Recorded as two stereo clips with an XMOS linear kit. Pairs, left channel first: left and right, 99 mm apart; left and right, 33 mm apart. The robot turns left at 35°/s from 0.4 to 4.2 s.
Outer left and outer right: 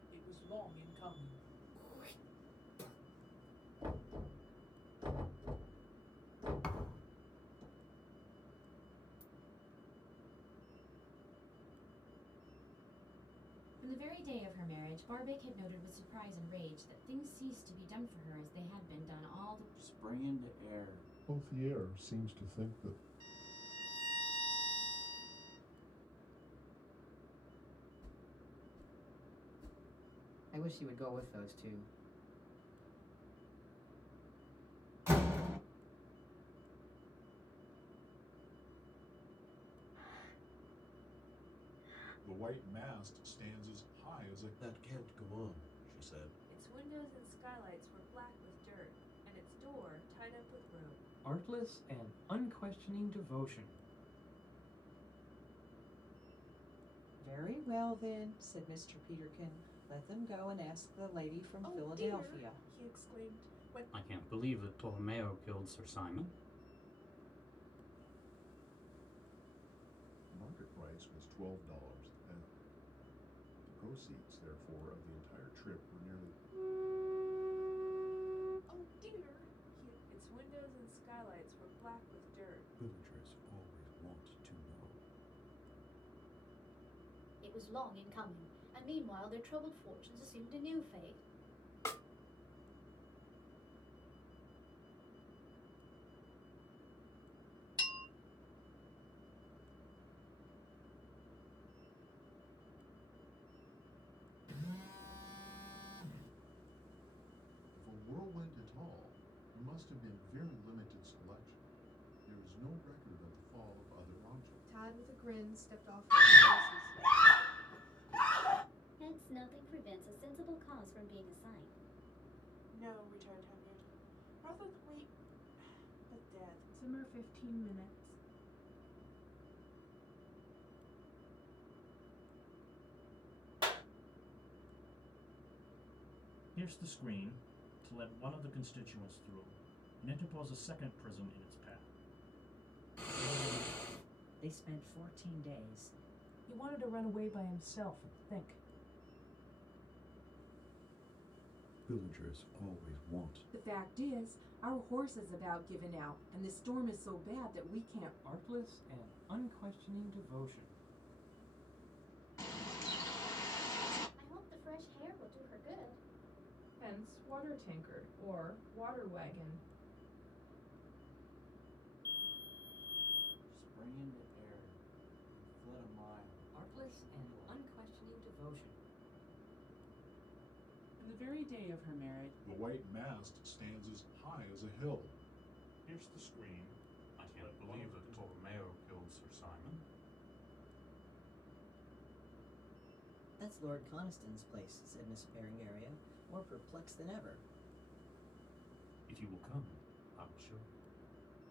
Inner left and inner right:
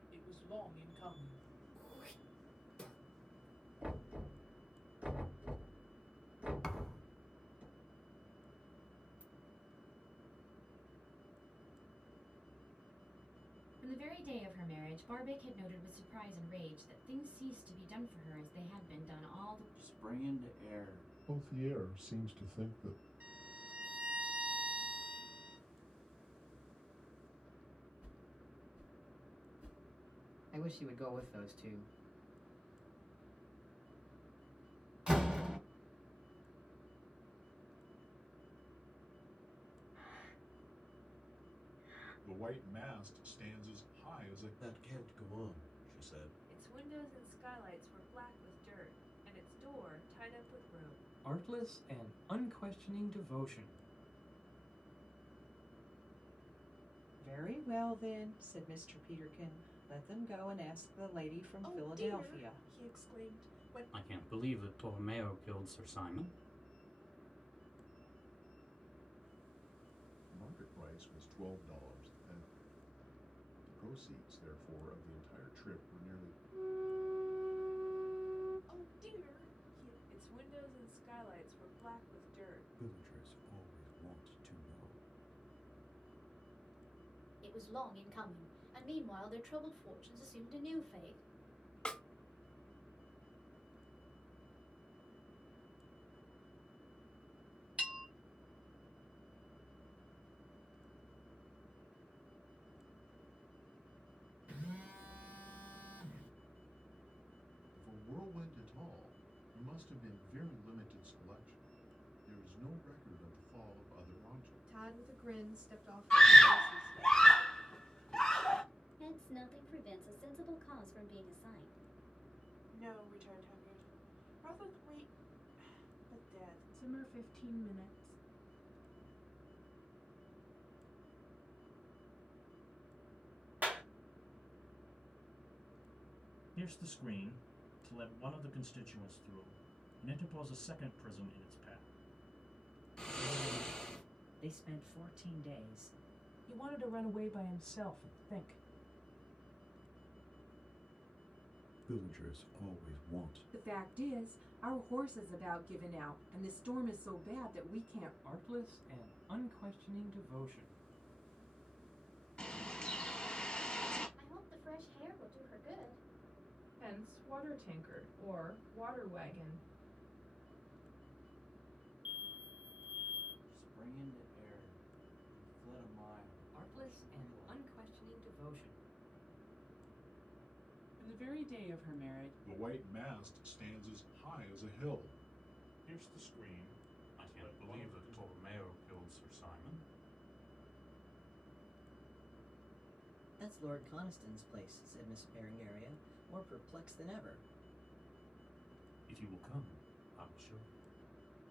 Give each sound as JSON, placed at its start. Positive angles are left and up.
{"t": 0.1, "sound": "a woman speaking", "azimuth_deg": 85, "distance_m": 1.3}
{"t": 1.8, "sound": "throat clearing", "side_deg": 10, "distance_m": 1.5}
{"t": 3.8, "sound": "knocking", "side_deg": -50, "distance_m": 1.8}
{"t": 6.6, "sound": "a thud", "side_deg": 10, "distance_m": 0.8}
{"t": 9.2, "sound": "a ringtone", "side_deg": -65, "distance_m": 1.8}
{"t": 13.8, "sound": "a woman speaking", "side_deg": -50, "distance_m": 2.5}
{"t": 19.8, "sound": "a man speaking", "side_deg": -50, "distance_m": 2.0}
{"t": 21.3, "sound": "a man speaking", "side_deg": -25, "distance_m": 1.0}
{"t": 23.2, "sound": "a violin", "side_deg": -70, "distance_m": 2.0}
{"t": 28.0, "sound": "a whoosh", "side_deg": -45, "distance_m": 1.8}
{"t": 30.5, "sound": "a man speaking", "side_deg": -25, "distance_m": 1.0}
{"t": 35.1, "sound": "a door slam", "side_deg": -30, "distance_m": 0.8}
{"t": 40.0, "sound": "breathing", "side_deg": -40, "distance_m": 1.4}
{"t": 42.2, "sound": "a man speaking", "side_deg": -45, "distance_m": 1.5}
{"t": 44.6, "sound": "a man speaking", "side_deg": 0, "distance_m": 1.1}
{"t": 46.5, "sound": "a woman speaking", "side_deg": -45, "distance_m": 1.6}
{"t": 51.2, "sound": "a man speaking", "side_deg": 15, "distance_m": 1.1}
{"t": 57.2, "sound": "a woman speaking", "side_deg": -45, "distance_m": 1.2}
{"t": 61.6, "sound": "a woman speaking", "side_deg": -15, "distance_m": 1.1}
{"t": 63.9, "sound": "a man speaking", "side_deg": 5, "distance_m": 0.9}
{"t": 70.3, "sound": "a man speaking", "side_deg": -25, "distance_m": 1.0}
{"t": 76.5, "sound": "a flute", "side_deg": -70, "distance_m": 1.3}
{"t": 78.7, "sound": "a woman speaking", "side_deg": -10, "distance_m": 1.1}
{"t": 80.1, "sound": "a woman speaking", "side_deg": -25, "distance_m": 1.1}
{"t": 82.8, "sound": "a man speaking", "side_deg": -5, "distance_m": 1.0}
{"t": 87.4, "sound": "a woman speaking", "side_deg": -10, "distance_m": 1.3}
{"t": 91.8, "sound": "a snare drum", "side_deg": 30, "distance_m": 0.6}
{"t": 97.8, "sound": "a bell", "side_deg": -45, "distance_m": 2.0}
{"t": 104.5, "sound": "a phone buzzing", "side_deg": -55, "distance_m": 1.7}
{"t": 107.8, "sound": "a man speaking", "side_deg": -45, "distance_m": 1.8}
{"t": 114.7, "sound": "a woman speaking", "side_deg": -30, "distance_m": 1.0}
{"t": 116.1, "sound": "a scream", "side_deg": 15, "distance_m": 1.2}
{"t": 119.0, "sound": "a woman speaking", "side_deg": 20, "distance_m": 0.9}
{"t": 122.7, "sound": "a woman speaking", "side_deg": -35, "distance_m": 1.5}
{"t": 126.7, "sound": "a woman speaking", "side_deg": 15, "distance_m": 1.6}
{"t": 133.6, "sound": "a clap", "side_deg": -55, "distance_m": 1.5}
{"t": 136.6, "sound": "a man speaking", "side_deg": 15, "distance_m": 1.6}
{"t": 143.0, "sound": "snoring", "side_deg": 20, "distance_m": 1.2}
{"t": 144.4, "sound": "a man speaking", "side_deg": -25, "distance_m": 1.1}
{"t": 146.5, "sound": "a woman speaking", "side_deg": 25, "distance_m": 1.2}
{"t": 151.9, "sound": "a man speaking", "side_deg": 5, "distance_m": 0.9}
{"t": 153.5, "sound": "a woman speaking", "side_deg": -45, "distance_m": 2.0}
{"t": 158.2, "sound": "a man speaking", "side_deg": -45, "distance_m": 1.6}
{"t": 162.4, "sound": "a bird", "side_deg": 35, "distance_m": 0.9}
{"t": 164.2, "sound": "a woman speaking", "side_deg": -40, "distance_m": 1.7}
{"t": 166.8, "sound": "a woman speaking", "side_deg": -40, "distance_m": 1.9}
{"t": 172.1, "sound": "an explosion", "side_deg": -50, "distance_m": 0.7}
{"t": 173.5, "sound": "a man speaking", "side_deg": -40, "distance_m": 1.3}
{"t": 176.5, "sound": "a man speaking", "side_deg": -50, "distance_m": 1.4}
{"t": 181.0, "sound": "a woman speaking", "side_deg": -30, "distance_m": 1.3}
{"t": 182.4, "sound": "a man speaking", "side_deg": -40, "distance_m": 1.3}
{"t": 185.9, "sound": "a man speaking", "side_deg": -5, "distance_m": 1.5}
{"t": 187.2, "sound": "a man speaking", "side_deg": -10, "distance_m": 1.6}
{"t": 193.4, "sound": "a man speaking", "side_deg": -35, "distance_m": 1.1}
{"t": 199.1, "sound": "a man speaking", "side_deg": -10, "distance_m": 1.1}